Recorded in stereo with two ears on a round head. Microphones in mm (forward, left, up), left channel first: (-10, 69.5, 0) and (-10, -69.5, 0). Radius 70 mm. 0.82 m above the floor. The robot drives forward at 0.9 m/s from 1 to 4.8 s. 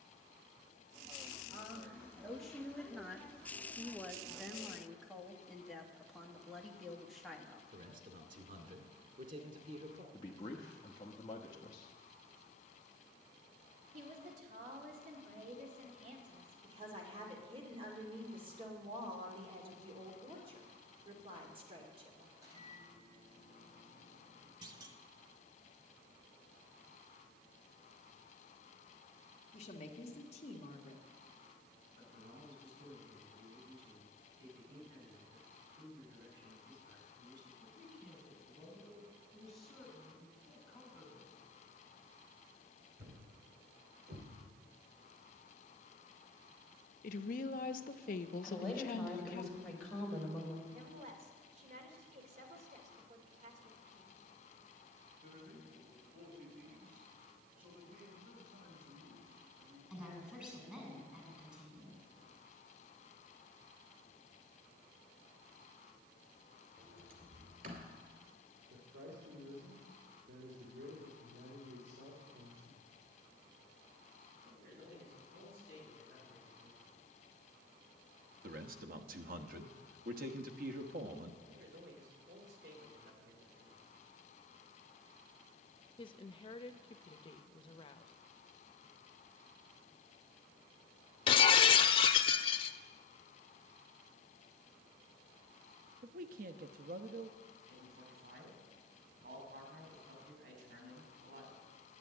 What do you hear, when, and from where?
1.5 s a woman speaking: centre (ahead or behind), 1.9 m
7.7 s a man speaking: 50° right (ahead or behind), 2.0 m
10.1 s a man speaking: 30° left (ahead or behind), 1.1 m
13.9 s a woman speaking: 55° right (ahead or behind), 2.5 m
16.6 s a woman speaking: 40° right (ahead or behind), 3 m
22.4 s a microwave: 25° right (ahead or behind), 4.5 m
24.6 s a clunk: 30° right (ahead or behind), 1.0 m
29.5 s a woman speaking: 45° left (ahead or behind), 1.6 m
31.9 s a man speaking: 80° right, 5.5 m
37.6 s a man speaking: centre (ahead or behind), 5 m
43.0 s a thud: 65° right (ahead or behind), 1.4 m
47.0 s a woman speaking: 55° left (ahead or behind), 0.7 m
48.4 s a woman speaking: centre (ahead or behind), 4 m
50.7 s a woman speaking: 50° right (ahead or behind), 2.5 m
55.2 s a man speaking: 65° right (ahead or behind), 4 m
59.9 s a woman speaking: 5° right (ahead or behind), 7 m
66.8 s a sliding door: 55° right (ahead or behind), 2.5 m
68.7 s a man speaking: 75° right (ahead or behind), 2.5 m
74.4 s a man speaking: 65° right (ahead or behind), 7.5 m
78.4 s a man speaking: 60° right (ahead or behind), 1.1 m
81.4 s a man speaking: 80° right, 3 m
86.0 s a woman speaking: 30° left (ahead or behind), 0.6 m
91.3 s breaking glass: 35° left (ahead or behind), 0.5 m
96.0 s a man speaking: 60° right (ahead or behind), 0.6 m
97.7 s a man speaking: 75° right (ahead or behind), 5.5 m